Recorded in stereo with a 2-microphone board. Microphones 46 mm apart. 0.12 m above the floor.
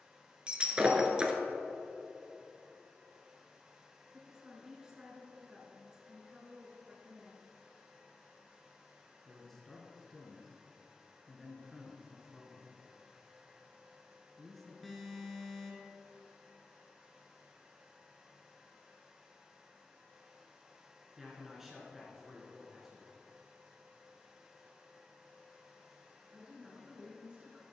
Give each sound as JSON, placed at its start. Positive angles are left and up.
{"t": 0.5, "sound": "breaking glass", "side_deg": -20, "distance_m": 1.1}
{"t": 4.1, "sound": "a woman speaking", "side_deg": -15, "distance_m": 1.4}
{"t": 9.2, "sound": "a man speaking", "side_deg": 5, "distance_m": 1.6}
{"t": 14.8, "sound": "an alarm", "side_deg": 0, "distance_m": 1.6}
{"t": 21.2, "sound": "a man speaking", "side_deg": -5, "distance_m": 1.7}
{"t": 26.3, "sound": "a woman speaking", "side_deg": -25, "distance_m": 1.8}